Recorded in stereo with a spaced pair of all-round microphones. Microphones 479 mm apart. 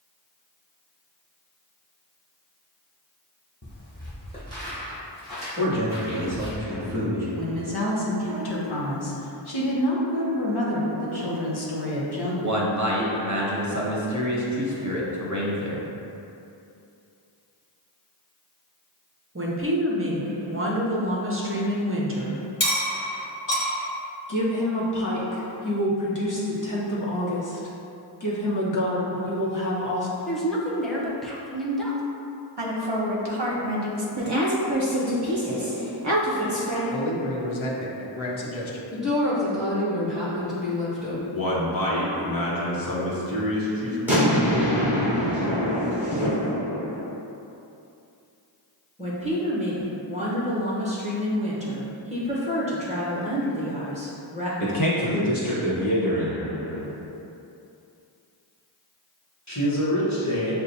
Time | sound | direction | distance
3.6 | footsteps | 25° left (ahead or behind) | 1.6 m
5.6 | a man speaking | 5° right (ahead or behind) | 1.9 m
7.3 | a woman speaking | 55° left (ahead or behind) | 0.8 m
12.4 | a man speaking | 40° right (ahead or behind) | 0.8 m
19.4 | a woman speaking | 30° right (ahead or behind) | 0.6 m
22.6 | cutlery clinking | 65° left (ahead or behind) | 0.8 m
24.3 | a woman speaking | 40° left (ahead or behind) | 0.9 m
30.3 | a woman speaking | centre (ahead or behind) | 0.6 m
32.6 | a woman speaking | 55° right (ahead or behind) | 0.8 m
34.2 | a woman speaking | 40° right (ahead or behind) | 0.6 m
36.9 | a man speaking | 80° left | 0.7 m
38.9 | a woman speaking | centre (ahead or behind) | 1.5 m
41.3 | a man speaking | 45° left (ahead or behind) | 1.0 m
44.1 | an explosion | 5° right (ahead or behind) | 1.6 m
49.0 | a woman speaking | 15° right (ahead or behind) | 0.8 m
54.6 | a man speaking | 45° left (ahead or behind) | 1.3 m
59.5 | a man speaking | 35° left (ahead or behind) | 1.3 m